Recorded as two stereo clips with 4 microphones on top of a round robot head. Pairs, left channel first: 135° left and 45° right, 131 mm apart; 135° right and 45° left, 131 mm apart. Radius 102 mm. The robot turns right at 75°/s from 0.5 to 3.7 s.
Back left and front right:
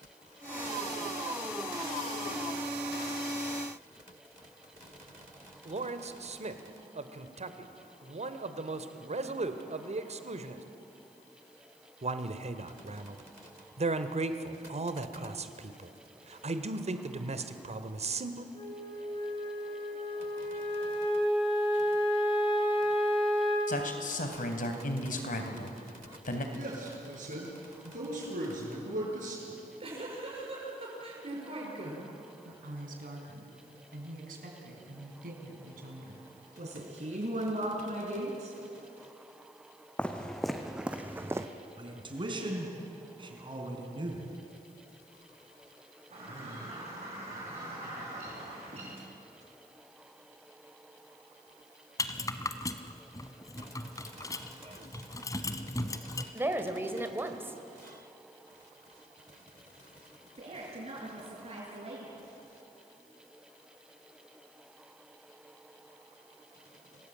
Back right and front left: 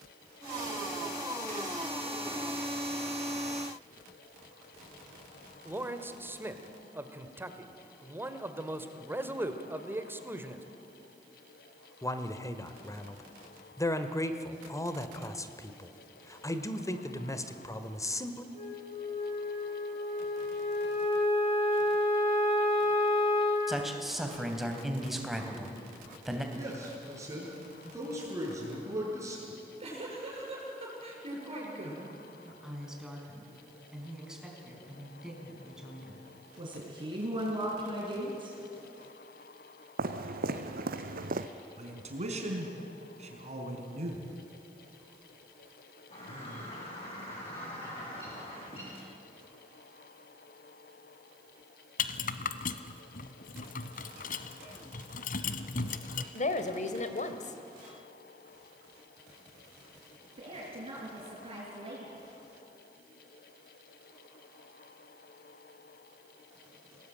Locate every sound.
5.7 s a man speaking: 25° right, 1.8 m
12.0 s a man speaking: 70° right, 1.4 m
18.5 s a flute: 170° right, 5.5 m
23.7 s a man speaking: 135° left, 3 m
26.5 s a man speaking: 20° right, 8 m
29.5 s a giggle: straight ahead, 7.5 m
32.5 s a woman speaking: 40° right, 4.5 m
36.6 s a woman speaking: 10° right, 4.5 m
40.0 s footsteps: 55° left, 1.7 m; by 41.5 s 25° left, 1.5 m
41.8 s a man speaking: 10° left, 4 m
46.1 s a bird: 90° right, 9.5 m
52.0 s a rattle: 160° right, 1.0 m
56.3 s a woman speaking: 120° right, 2 m
60.4 s a woman speaking: straight ahead, 7 m